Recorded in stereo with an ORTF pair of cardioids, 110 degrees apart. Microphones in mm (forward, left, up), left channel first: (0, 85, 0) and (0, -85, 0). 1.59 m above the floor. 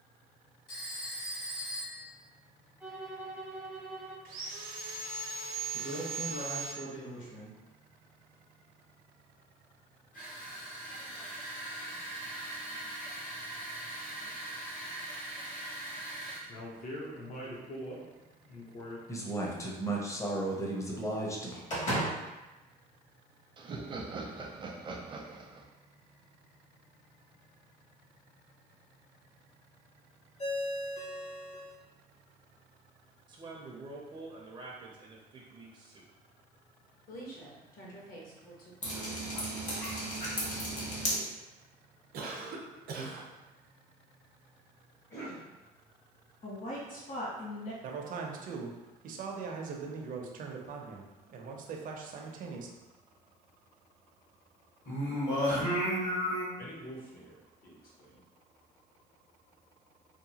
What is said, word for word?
Wyłączmy na wschodzie wróćmy. Now fear and might pull up and his wife took much sorrow that he was obliged to. Swam the whirlpool and the rapids in a fig leaf suit. Felicia turned her face towards her. A white spot in the neck. Several times, too, he saw the eyes of the Negroes turned upon him, and once they flashed simultaneously.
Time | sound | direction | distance
0.7 | a phone ringing | 50° left | 1.6 m
2.8 | a violin | 5° right | 0.6 m
4.2 | sawing | 55° right | 0.6 m
5.7 | a man speaking | 45° left | 1.7 m
10.1 | crushing | 55° left | 1.0 m
16.5 | a man speaking | 50° left | 0.7 m
19.1 | a man speaking | 20° left | 0.7 m
21.7 | a door slam | 50° left | 1.3 m
23.6 | laughter | 30° right | 0.6 m
30.4 | a ringtone | 45° left | 1.4 m
33.3 | a man speaking | 30° right | 0.5 m
37.1 | a woman speaking | 55° left | 1.1 m
38.8 | dripping | 50° left | 1.3 m
42.1 | a cough | 65° right | 0.8 m
45.1 | a cough | 50° left | 1.2 m
46.4 | a woman speaking | 50° left | 1.7 m
47.8 | a man speaking | 55° right | 0.6 m
54.9 | singing | 55° left | 1.4 m
56.5 | a man speaking | 65° left | 1.0 m